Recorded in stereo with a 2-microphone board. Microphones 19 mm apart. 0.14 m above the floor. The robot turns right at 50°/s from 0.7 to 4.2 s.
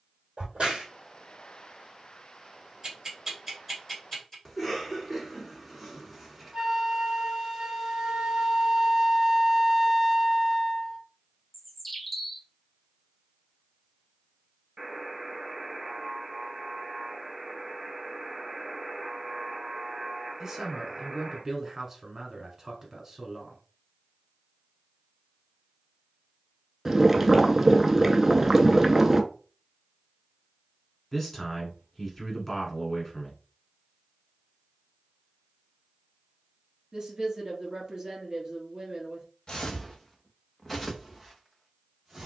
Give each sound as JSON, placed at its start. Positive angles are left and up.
{"t": 0.4, "sound": "a crack", "side_deg": -65, "distance_m": 1.4}
{"t": 2.8, "sound": "ticking", "side_deg": -45, "distance_m": 2.0}
{"t": 4.5, "sound": "a cough", "side_deg": 5, "distance_m": 1.5}
{"t": 6.5, "sound": "a flute", "side_deg": -20, "distance_m": 1.2}
{"t": 11.5, "sound": "a bird", "side_deg": 5, "distance_m": 0.5}
{"t": 14.8, "sound": "a buzzer", "side_deg": -30, "distance_m": 1.4}
{"t": 20.4, "sound": "a man speaking", "side_deg": -25, "distance_m": 1.2}
{"t": 26.9, "sound": "boiling", "side_deg": -15, "distance_m": 0.5}
{"t": 31.1, "sound": "a man speaking", "side_deg": 15, "distance_m": 1.2}
{"t": 36.9, "sound": "a woman speaking", "side_deg": -35, "distance_m": 2.5}
{"t": 39.5, "sound": "footsteps", "side_deg": 35, "distance_m": 1.1}